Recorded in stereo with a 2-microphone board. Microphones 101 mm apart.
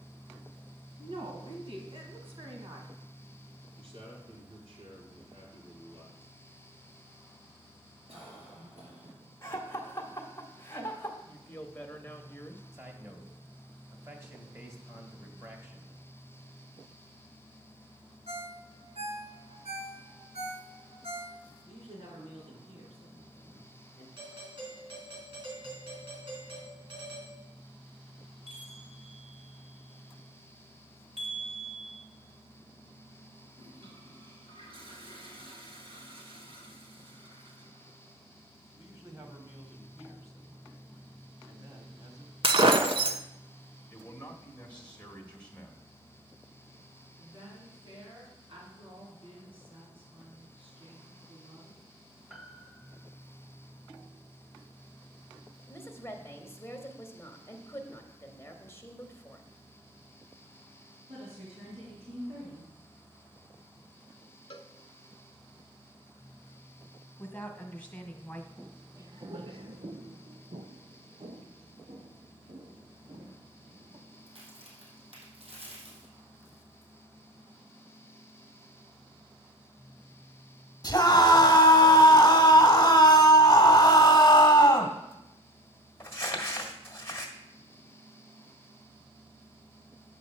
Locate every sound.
1.0 s a woman speaking: 45° right (ahead or behind), 2 m; by 2.9 s 55° right (ahead or behind), 2.0 m
3.8 s a man speaking: 70° right (ahead or behind), 3.5 m
8.1 s a cough: 80° right, 5 m
9.4 s laughter: 25° left (ahead or behind), 1.4 m
11.3 s a woman speaking: 20° left (ahead or behind), 1.0 m
12.7 s a man speaking: 25° right (ahead or behind), 1.8 m
18.3 s a ringtone: 75° right (ahead or behind), 1.4 m
21.6 s a man speaking: 70° right (ahead or behind), 4.5 m
24.2 s a doorbell: 60° right (ahead or behind), 3.5 m
28.5 s a chime: 65° right (ahead or behind), 2.5 m
33.5 s a toilet flushing: 60° right (ahead or behind), 2 m
38.8 s a man speaking: 35° right (ahead or behind), 1.7 m
42.4 s breaking glass: 60° right (ahead or behind), 0.6 m
43.9 s a man speaking: 10° left (ahead or behind), 1.3 m
47.2 s a woman speaking: 60° right (ahead or behind), 3.5 m
52.3 s a piano: 5° right (ahead or behind), 1.0 m
55.7 s a woman speaking: 25° left (ahead or behind), 1.1 m
61.1 s a woman speaking: 70° right (ahead or behind), 3 m
64.5 s a cowbell: 60° left (ahead or behind), 0.5 m
67.2 s a woman speaking: 10° left (ahead or behind), 1.6 m
68.6 s footsteps: 10° right (ahead or behind), 0.6 m; by 74.3 s 75° right (ahead or behind), 3 m
74.3 s a crack: 70° right (ahead or behind), 3.5 m
80.8 s a scream: 40° left (ahead or behind), 1.6 m
86.0 s crumpling: 25° left (ahead or behind), 1.5 m